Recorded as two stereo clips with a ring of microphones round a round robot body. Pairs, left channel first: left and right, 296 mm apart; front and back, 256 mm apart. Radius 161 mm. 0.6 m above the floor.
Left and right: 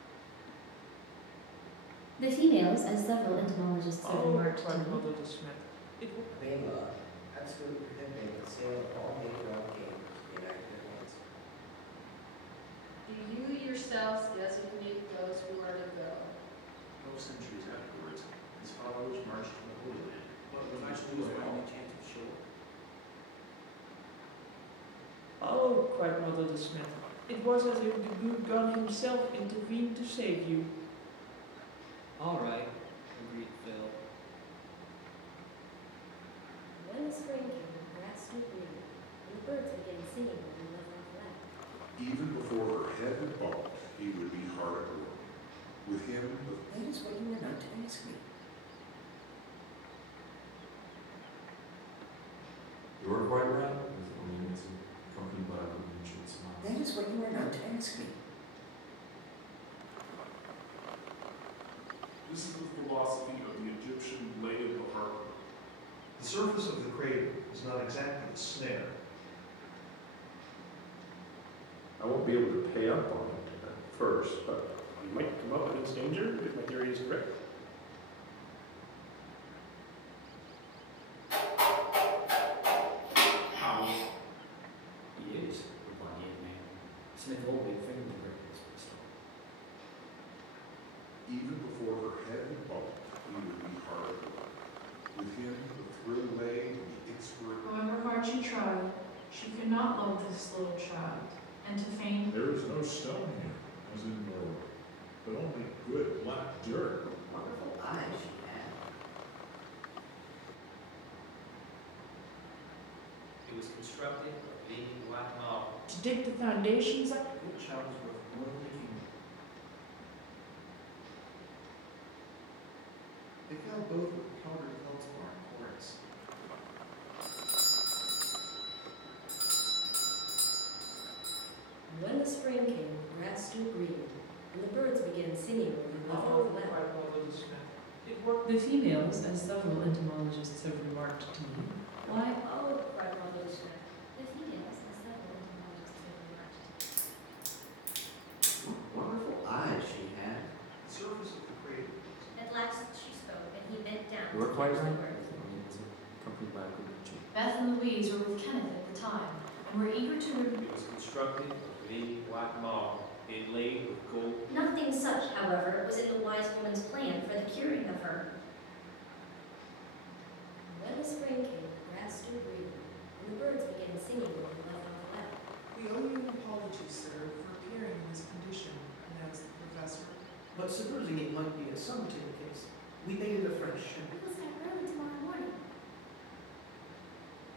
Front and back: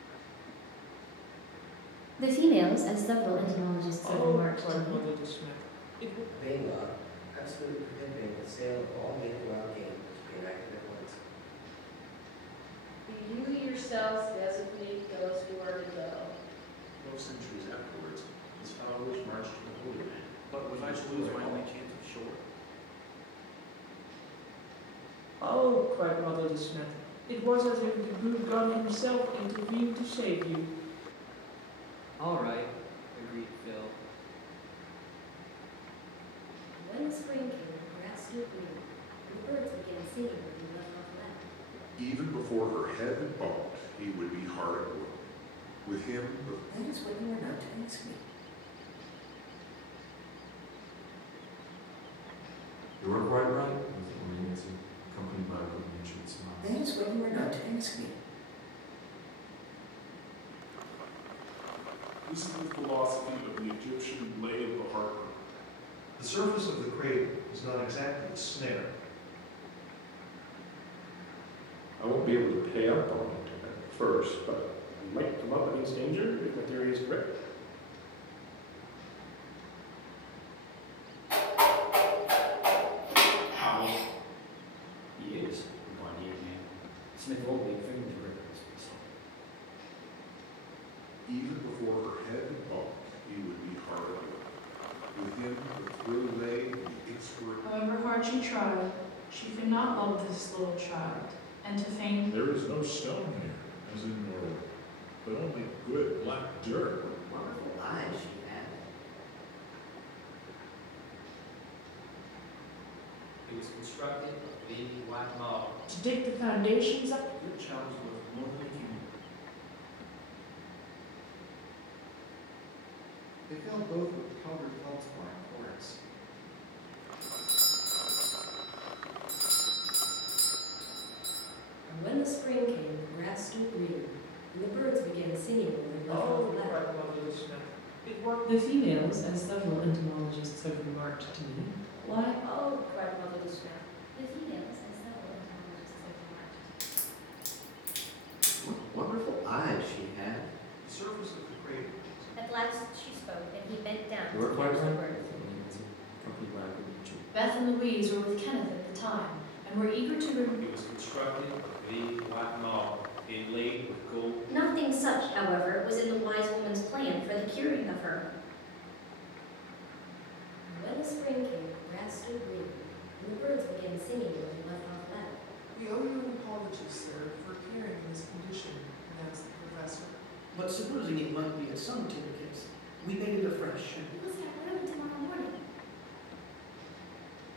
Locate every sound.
2.2 s a woman speaking: 110° left, 0.7 m; by 5.0 s 70° right, 1.3 m
4.0 s a woman speaking: 5° left, 0.6 m
6.3 s a man speaking: 30° right, 1.2 m
13.1 s a woman speaking: 65° right, 1.0 m
17.0 s a man speaking: 5° left, 1.8 m
20.5 s a man speaking: 100° left, 0.7 m
25.4 s a woman speaking: 120° right, 0.7 m
32.2 s a man speaking: 70° right, 0.6 m
36.8 s a woman speaking: 170° right, 0.6 m
42.0 s a man speaking: 100° left, 0.8 m
46.7 s a man speaking: 65° right, 0.8 m
53.0 s a man speaking: 10° right, 1.2 m
56.6 s a man speaking: 170° right, 0.8 m
62.3 s a man speaking: 120° left, 1.0 m
66.2 s a man speaking: straight ahead, 1.5 m
72.0 s a man speaking: 150° left, 0.7 m
75.0 s a man speaking: 55° right, 0.8 m
81.3 s a whoosh: 80° left, 1.5 m
85.2 s a man speaking: 100° right, 1.0 m
91.3 s a man speaking: 155° right, 0.8 m
97.6 s a woman speaking: 60° left, 2.0 m
102.3 s a man speaking: 30° left, 0.6 m
107.0 s a man speaking: 40° left, 1.8 m
113.5 s a man speaking: 75° right, 1.2 m
115.9 s a woman speaking: 55° right, 0.7 m
117.3 s a man speaking: 25° left, 1.7 m
123.5 s a man speaking: 60° right, 1.0 m
127.2 s a doorbell: 10° right, 1.0 m
131.9 s a woman speaking: 40° right, 0.9 m
136.1 s a woman speaking: 50° left, 1.9 m
138.4 s a woman speaking: 55° right, 0.9 m
142.4 s a woman speaking: 45° left, 1.4 m
144.1 s a woman speaking: 85° right, 1.2 m
146.8 s a crack: 30° right, 1.0 m
148.6 s a man speaking: 145° right, 1.3 m
150.8 s a man speaking: 15° left, 1.7 m
152.4 s a woman speaking: 100° left, 1.0 m
154.3 s a man speaking: 30° right, 0.6 m
157.3 s a woman speaking: 55° left, 2.0 m
160.6 s a man speaking: 15° left, 0.7 m
164.5 s a woman speaking: 45° left, 2.0 m
170.7 s a woman speaking: 40° right, 1.1 m
175.8 s a woman speaking: 115° right, 1.0 m
180.5 s a man speaking: 130° left, 1.2 m
184.1 s a woman speaking: 165° left, 0.9 m